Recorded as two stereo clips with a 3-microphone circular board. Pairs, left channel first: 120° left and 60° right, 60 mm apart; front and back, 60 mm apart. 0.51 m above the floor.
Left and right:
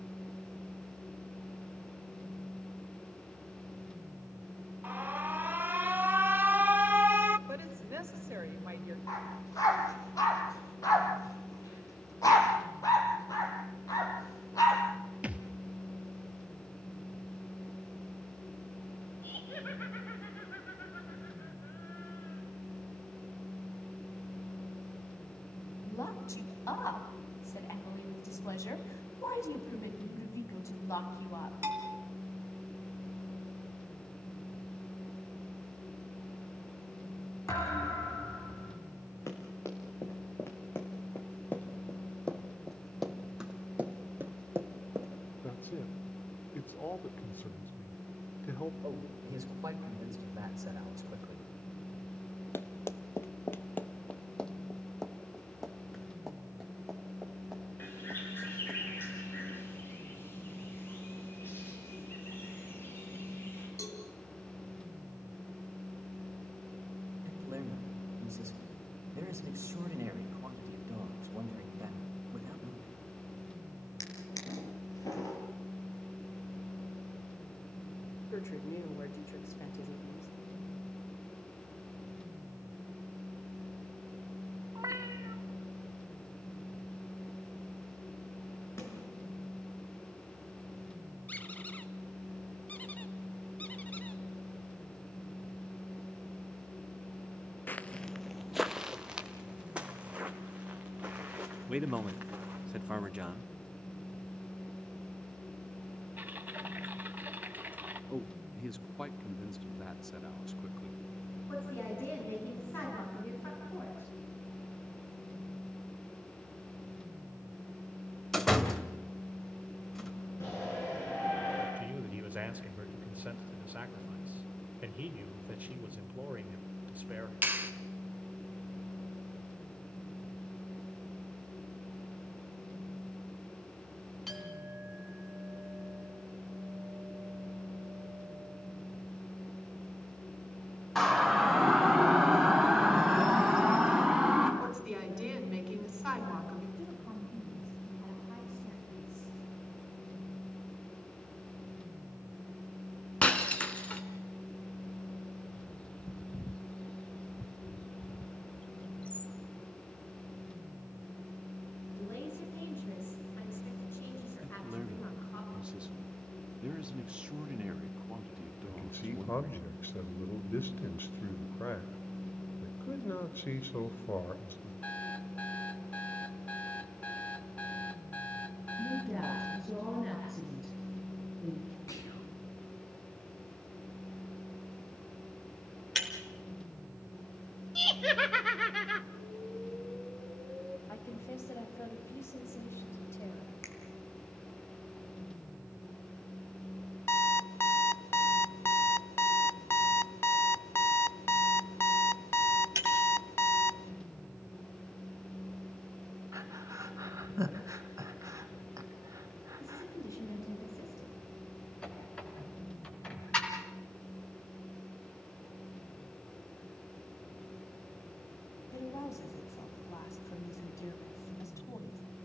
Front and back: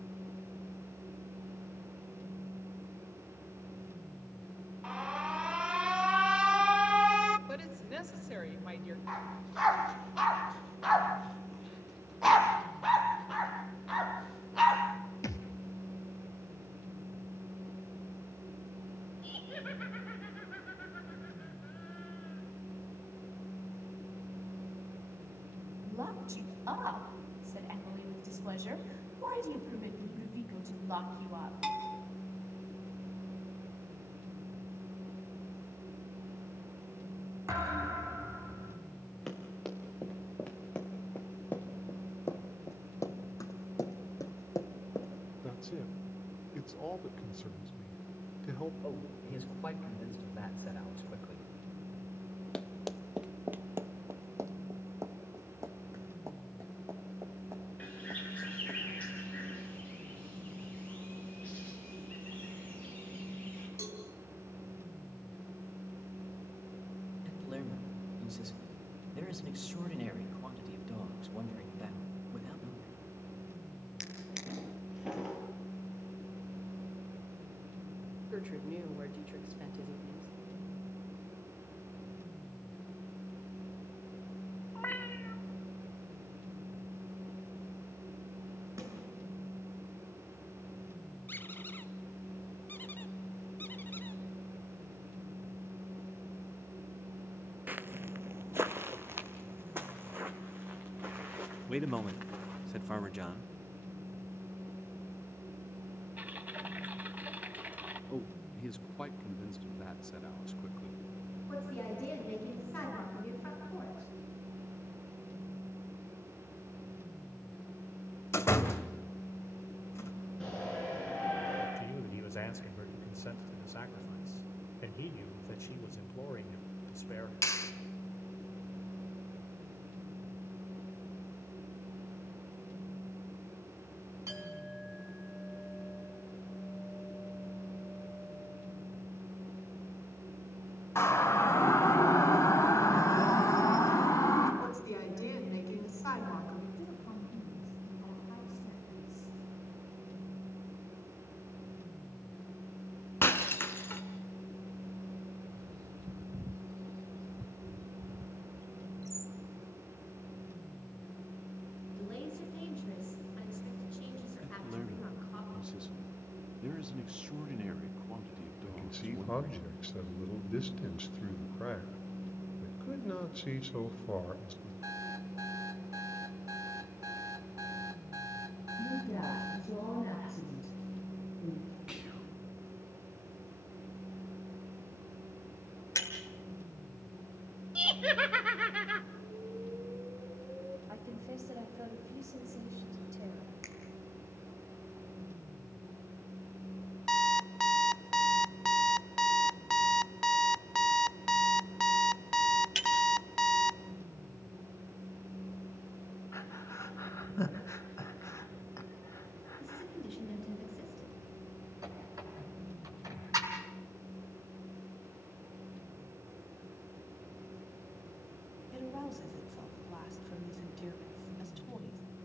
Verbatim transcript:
But it's necessary, my dear. Locked you up, said Emily with displeasure. Why do you permit Ludovico to lock you up? That's it. It's all that concerns me. To help... Oh, he is quite convinced of that, said Alex quickly. Sicily, there is an extraordinary quantity of dogs wandering about without owner. Gertrude knew where Dietrich spent his evenings. Wait a moment, said Farmer John. Oh, he is quite convinced of that, said Alex quickly. What's the idea in making the sidewalk your new front porch? She knew that he was asking her to consent to the sacrifice, and he knew that she was imploring him to spare her. Upon these, you had a high staircase. Delays are dangerous. Unexpected changes are apt to bring on coffee. Sicily, there is an extraordinary quantity of dogs. I can see objects at a little distance through the crack. I could not see so far as to... No doubt it's all an accident. Weak. I confess that I felt a few sensations of terror. It arouses itself at last from these endearments as toys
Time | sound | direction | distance
4.8 | an alarm | 110° right | 0.6 m
7.5 | a woman speaking | 95° right | 2.5 m
9.1 | a dog barking | 100° left | 4.5 m
15.2 | a thud | 5° left | 1.3 m
19.2 | laughter | 65° left | 3 m
25.8 | a woman speaking | 150° left | 3.5 m
31.6 | a bell | 105° right | 3 m
37.5 | a thud | 145° left | 6.5 m
39.3 | running footsteps | 85° left | 4 m
45.4 | a man speaking | 70° left | 1.1 m
48.8 | a man speaking | 60° right | 2.5 m
52.5 | running footsteps | 75° left | 0.9 m
57.8 | a bird | 65° left | 6.5 m
63.8 | a cowbell | 145° left | 4 m
67.2 | a man speaking | 95° right | 3 m
74.0 | a drawer | 105° left | 4.5 m
78.3 | a woman speaking | 120° left | 1.9 m
84.8 | a cat meowing | 55° right | 2 m
88.8 | a snare drum | 155° left | 6 m
91.3 | a squeak | 55° left | 1.1 m
97.7 | footsteps | 150° left | 0.6 m
101.7 | a man speaking | 110° right | 0.7 m
106.2 | typing on a keyboard | 120° right | 1.0 m
108.1 | a man speaking | 50° left | 0.7 m
111.5 | a woman speaking | 70° left | 5.5 m
118.3 | a door slam | 35° left | 2 m
120.4 | a shout | 75° left | 8.5 m
121.8 | a man speaking | straight ahead | 2.0 m
127.4 | a clap | 5° right | 1.6 m
134.3 | a clink | 155° right | 4 m
140.9 | a siren | 35° left | 2.5 m
144.6 | a woman speaking | 25° left | 6 m
146.8 | a woman speaking | 25° left | 4 m
153.2 | breaking glass | 50° left | 2 m
155.5 | a bird | 170° right | 0.7 m
162.0 | a woman speaking | 70° left | 8.5 m
164.4 | a man speaking | 115° right | 0.8 m
168.7 | a man speaking | 70° left | 1.8 m
174.8 | an alarm clock | straight behind | 1.1 m
178.8 | a woman speaking | 25° left | 8 m
181.9 | whispering | 105° left | 5 m
185.9 | breaking glass | 30° left | 3 m
187.8 | laughter | 160° right | 0.8 m
189.1 | an explosion | 175° left | 5.5 m
190.9 | a woman speaking | 160° left | 3.5 m
193.6 | a finger snap | 165° left | 3.5 m
197.1 | an alarm clock | 80° left | 0.6 m
202.8 | breaking glass | 95° right | 3 m
206.3 | breathing | 30° right | 2 m
209.6 | a woman speaking | 95° left | 7.5 m
211.8 | a squeak | 170° right | 4 m
218.7 | a woman speaking | 90° left | 3.5 m